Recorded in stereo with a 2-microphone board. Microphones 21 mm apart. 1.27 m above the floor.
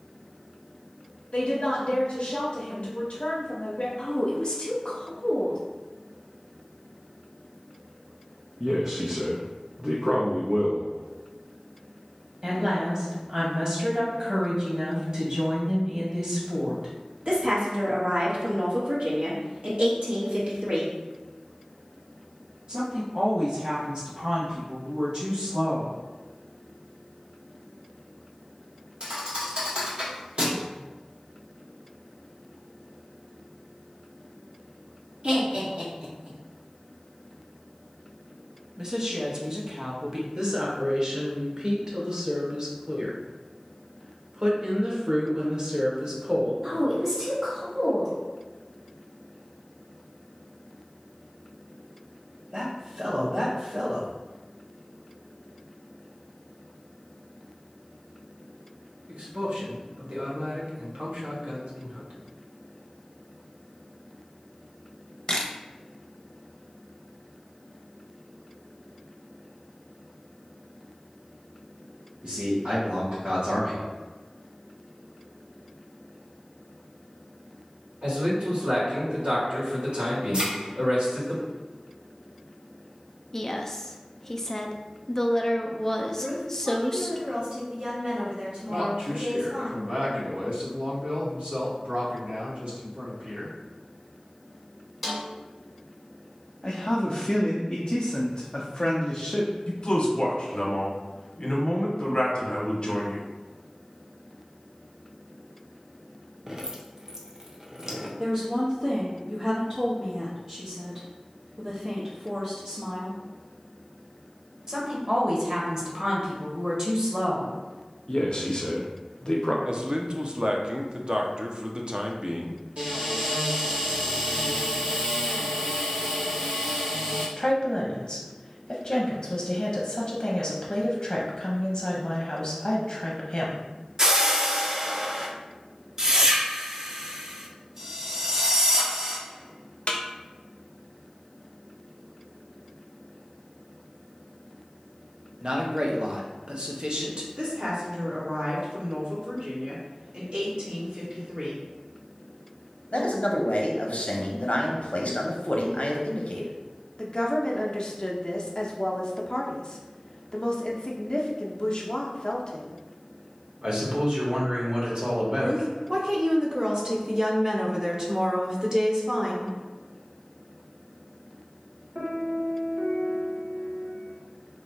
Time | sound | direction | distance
1.3 | a woman speaking | 60° left (ahead or behind) | 0.8 m
4.0 | a woman speaking | 35° left (ahead or behind) | 0.6 m
8.6 | a man speaking | 20° right (ahead or behind) | 0.6 m
12.4 | a woman speaking | 40° right (ahead or behind) | 1.8 m
17.2 | a woman speaking | 85° right | 1.6 m
22.7 | a woman speaking | 40° right (ahead or behind) | 1.0 m
29.0 | a thud | 60° right (ahead or behind) | 1.5 m
35.2 | laughter | 70° right (ahead or behind) | 1.5 m
38.8 | a woman speaking | 25° right (ahead or behind) | 0.8 m
40.4 | a woman speaking | 40° right (ahead or behind) | 1.1 m
46.6 | a woman speaking | 10° right (ahead or behind) | 1.6 m
52.5 | a man speaking | 70° right (ahead or behind) | 1.2 m
59.1 | a man speaking | 80° right | 1.2 m
65.3 | a camera shutter | 40° left (ahead or behind) | 0.6 m
72.2 | a man speaking | 75° right (ahead or behind) | 1.2 m
78.0 | a man speaking | 80° right | 1.9 m
80.3 | a thud | 50° right (ahead or behind) | 1.0 m
83.3 | a woman speaking | 20° left (ahead or behind) | 0.5 m
86.2 | a woman speaking | 50° right (ahead or behind) | 1.8 m
88.7 | a man speaking | 75° right (ahead or behind) | 1.8 m
95.0 | a snare drum | 10° right (ahead or behind) | 1.9 m
96.6 | a man speaking | 35° left (ahead or behind) | 0.6 m
99.7 | a man speaking | 45° left (ahead or behind) | 1.0 m
106.5 | dripping | 30° right (ahead or behind) | 0.7 m
108.2 | a woman speaking | 25° right (ahead or behind) | 0.9 m
114.7 | a woman speaking | 35° right (ahead or behind) | 1.3 m
118.1 | a man speaking | 45° left (ahead or behind) | 0.8 m
119.7 | a man speaking | 45° right (ahead or behind) | 0.6 m
122.8 | a cupboard door | 70° right (ahead or behind) | 1.4 m
127.4 | a woman speaking | 30° left (ahead or behind) | 0.7 m
134.0 | a whoosh | 25° right (ahead or behind) | 0.6 m
139.9 | a snare drum | 65° left (ahead or behind) | 0.5 m
145.4 | a man speaking | 45° right (ahead or behind) | 0.8 m
147.4 | a woman speaking | 65° right (ahead or behind) | 1.8 m
152.9 | a man speaking | 80° left | 0.8 m
157.0 | a woman speaking | 40° left (ahead or behind) | 0.7 m
163.6 | a man speaking | 50° right (ahead or behind) | 1.5 m
165.4 | a woman speaking | 35° right (ahead or behind) | 0.9 m
171.9 | a piano | 60° right (ahead or behind) | 1.0 m